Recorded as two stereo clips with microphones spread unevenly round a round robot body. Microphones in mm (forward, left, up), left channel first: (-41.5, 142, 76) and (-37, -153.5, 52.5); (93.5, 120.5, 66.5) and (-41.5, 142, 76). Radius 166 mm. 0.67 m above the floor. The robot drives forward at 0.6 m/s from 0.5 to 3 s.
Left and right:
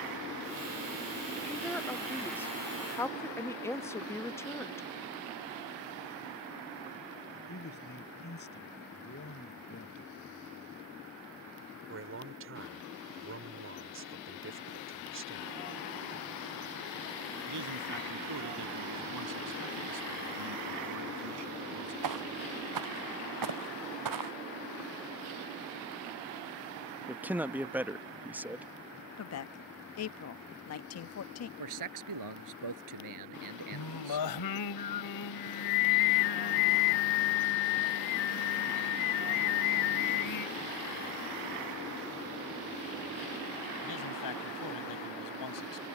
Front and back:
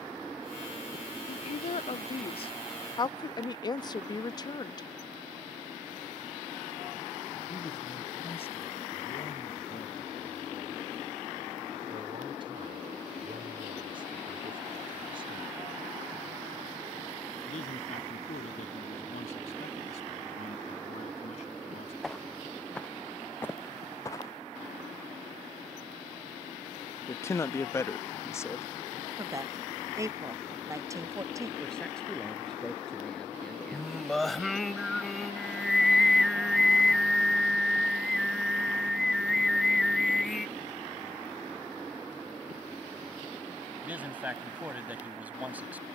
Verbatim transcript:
Neither of these. How can any answer be returned? He was more constant than one For a long time, one was difficult to understand. It isn't if you conclude that he was unsuspecting this There cannot be a better, he said. Quebec, April nineteen fourteen. Her sex belongs both to man and animals. It is in fact reported that he was once exposed.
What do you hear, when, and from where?
1.3 s a woman speaking: 5° left; by 4.9 s 10° left
7.5 s a man speaking: 35° left
11.9 s a man speaking: 125° right
17.5 s a man speaking: 60° right
22.0 s footsteps: 100° right; by 24.4 s 85° right
27.1 s a man speaking: 25° right
29.2 s a woman speaking: 105° left
31.6 s a man speaking: 95° right
33.7 s singing: 80° left
43.8 s a man speaking: 95° left